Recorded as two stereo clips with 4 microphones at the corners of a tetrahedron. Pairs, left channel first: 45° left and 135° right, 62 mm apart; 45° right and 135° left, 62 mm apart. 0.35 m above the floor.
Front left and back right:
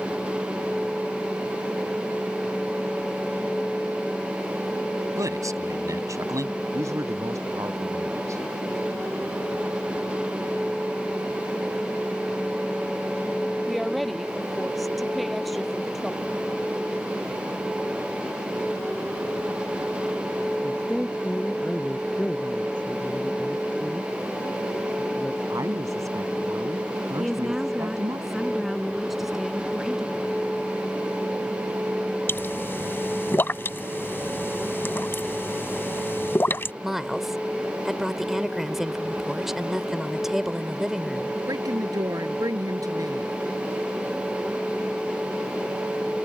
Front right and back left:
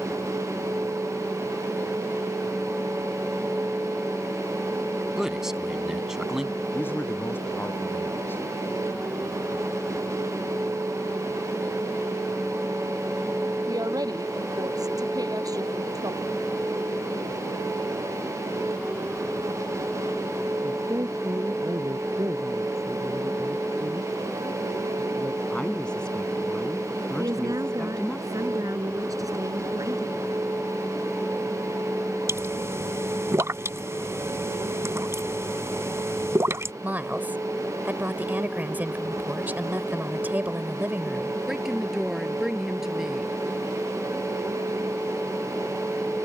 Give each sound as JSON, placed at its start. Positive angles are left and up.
{"t": 5.2, "sound": "a man speaking", "azimuth_deg": -145}
{"t": 6.7, "sound": "a man speaking", "azimuth_deg": -100}
{"t": 13.7, "sound": "a woman speaking", "azimuth_deg": 135}
{"t": 20.6, "sound": "a woman speaking", "azimuth_deg": 115}
{"t": 25.5, "sound": "a woman speaking", "azimuth_deg": -120}
{"t": 27.2, "sound": "a woman speaking", "azimuth_deg": 140}
{"t": 32.3, "sound": "a pop", "azimuth_deg": 95}
{"t": 36.8, "sound": "a woman speaking", "azimuth_deg": 145}
{"t": 41.5, "sound": "a woman speaking", "azimuth_deg": -140}